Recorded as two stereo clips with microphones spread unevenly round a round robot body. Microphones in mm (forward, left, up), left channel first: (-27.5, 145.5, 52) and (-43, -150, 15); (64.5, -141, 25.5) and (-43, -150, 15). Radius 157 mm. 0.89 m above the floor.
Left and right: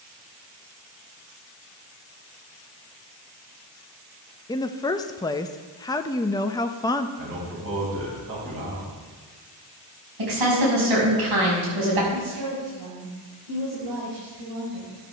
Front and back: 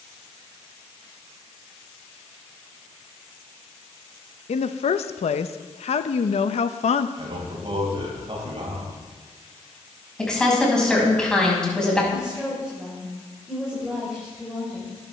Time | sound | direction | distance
4.5 | a woman speaking | 5° left | 0.5 m
7.2 | a man speaking | 135° right | 5 m
10.2 | a woman speaking | 80° right | 5.5 m
12.1 | a woman speaking | 90° right | 4.5 m